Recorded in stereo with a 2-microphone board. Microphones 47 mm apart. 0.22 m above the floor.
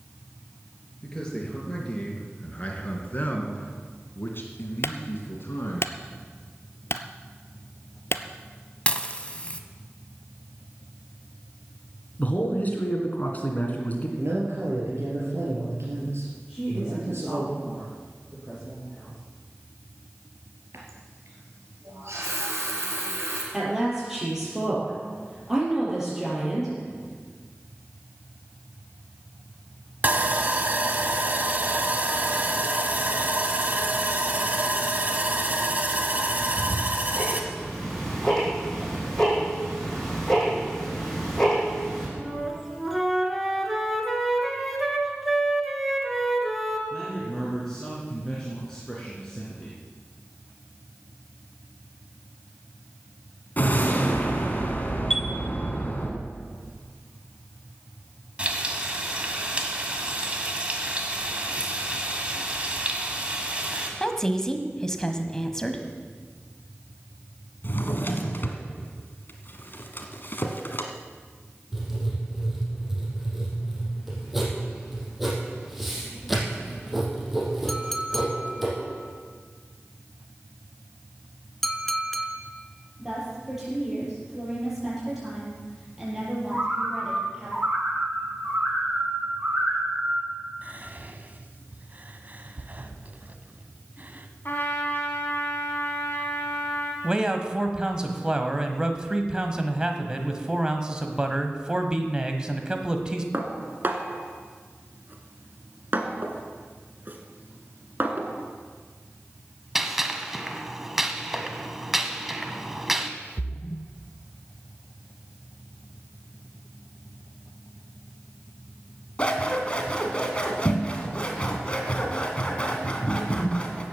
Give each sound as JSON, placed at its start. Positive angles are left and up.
{"t": 1.0, "sound": "a man speaking", "side_deg": 15, "distance_m": 4.5}
{"t": 4.8, "sound": "a clunk", "side_deg": 60, "distance_m": 0.7}
{"t": 8.9, "sound": "dishes clattering", "side_deg": 30, "distance_m": 0.8}
{"t": 12.2, "sound": "a man speaking", "side_deg": 35, "distance_m": 2.5}
{"t": 14.2, "sound": "a man speaking", "side_deg": -60, "distance_m": 3.5}
{"t": 16.5, "sound": "a woman speaking", "side_deg": -5, "distance_m": 7.5}
{"t": 20.7, "sound": "a running tap", "side_deg": -65, "distance_m": 3.0}
{"t": 23.5, "sound": "a woman speaking", "side_deg": -10, "distance_m": 6.5}
{"t": 30.0, "sound": "sawing", "side_deg": -35, "distance_m": 1.3}
{"t": 36.4, "sound": "ticking", "side_deg": 5, "distance_m": 4.5}
{"t": 42.2, "sound": "a flute", "side_deg": 0, "distance_m": 2.0}
{"t": 46.9, "sound": "a man speaking", "side_deg": 15, "distance_m": 3.0}
{"t": 53.6, "sound": "a whoosh", "side_deg": 35, "distance_m": 2.0}
{"t": 55.1, "sound": "a chime", "side_deg": 10, "distance_m": 0.7}
{"t": 58.4, "sound": "frying", "side_deg": -25, "distance_m": 1.9}
{"t": 64.0, "sound": "a woman speaking", "side_deg": 15, "distance_m": 1.2}
{"t": 67.6, "sound": "a drawer", "side_deg": 50, "distance_m": 1.3}
{"t": 71.7, "sound": "writing", "side_deg": 0, "distance_m": 4.5}
{"t": 77.7, "sound": "a clink", "side_deg": 5, "distance_m": 1.3}
{"t": 83.0, "sound": "a woman speaking", "side_deg": -10, "distance_m": 6.5}
{"t": 86.5, "sound": "a bird", "side_deg": -40, "distance_m": 8.0}
{"t": 90.6, "sound": "whispering", "side_deg": -35, "distance_m": 1.2}
{"t": 94.5, "sound": "a trumpet", "side_deg": 45, "distance_m": 2.0}
{"t": 97.0, "sound": "a man speaking", "side_deg": -15, "distance_m": 1.3}
{"t": 103.3, "sound": "dishes clattering", "side_deg": -45, "distance_m": 1.7}
{"t": 109.8, "sound": "a gunshot", "side_deg": -5, "distance_m": 1.2}
{"t": 113.4, "sound": "a splash", "side_deg": 40, "distance_m": 0.6}
{"t": 119.2, "sound": "scissors", "side_deg": 25, "distance_m": 1.9}